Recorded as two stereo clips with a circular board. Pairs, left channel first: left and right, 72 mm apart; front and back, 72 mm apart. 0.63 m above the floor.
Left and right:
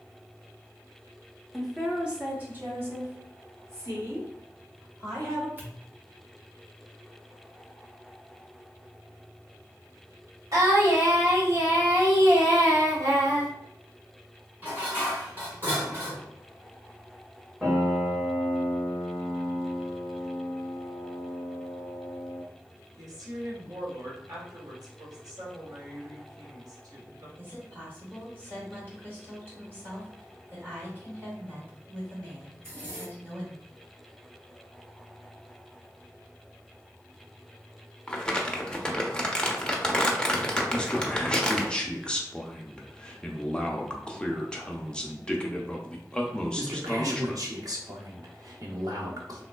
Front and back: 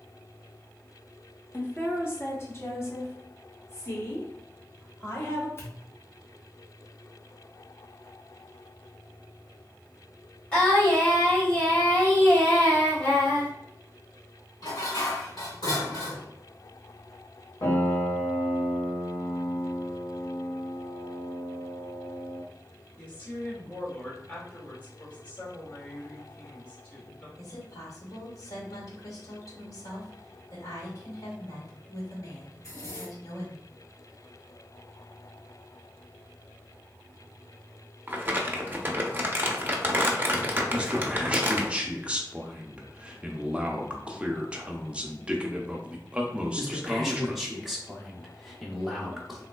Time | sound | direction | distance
1.5 | a woman speaking | 5° left | 0.7 m
5.6 | a pop | 40° right | 0.7 m
10.5 | singing | 70° right | 1.7 m
14.6 | dishes clattering | 25° right | 1.5 m
17.6 | a piano | 5° right | 1.1 m
23.0 | a woman speaking | 75° right | 1.5 m
27.4 | a woman speaking | 35° right | 1.9 m
32.5 | a zipper | 40° right | 1.7 m
38.1 | crumpling | 160° left | 0.5 m
40.7 | a man speaking | 145° left | 0.5 m
46.5 | a man speaking | 95° right | 1.0 m